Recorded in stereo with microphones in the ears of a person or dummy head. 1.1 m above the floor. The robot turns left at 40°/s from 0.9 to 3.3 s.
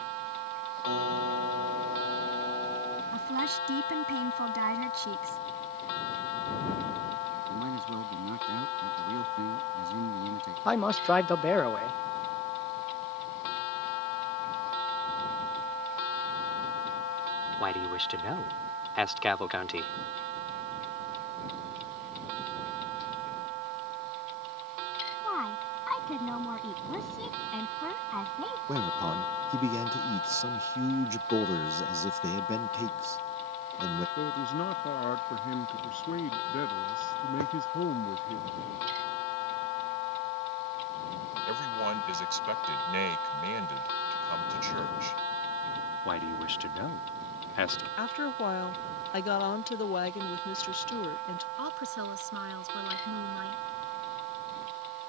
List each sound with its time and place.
0.9 s a piano: 80° right; by 3.0 s 165° right
3.1 s a woman speaking: 60° right (ahead or behind); by 5.4 s 55° right (ahead or behind)
7.5 s a man speaking: 60° right (ahead or behind)
10.7 s a man speaking: 10° left (ahead or behind)
17.6 s a man speaking: centre (ahead or behind)
25.2 s a woman speaking: 5° left (ahead or behind)
28.7 s a man speaking: 15° right (ahead or behind)
34.2 s a man speaking: 50° left (ahead or behind)
37.4 s footsteps: 50° right (ahead or behind)
41.5 s a man speaking: 65° right (ahead or behind)
46.0 s a man speaking: 75° left (ahead or behind)
48.0 s a woman speaking: 35° left (ahead or behind)
51.6 s a woman speaking: 85° right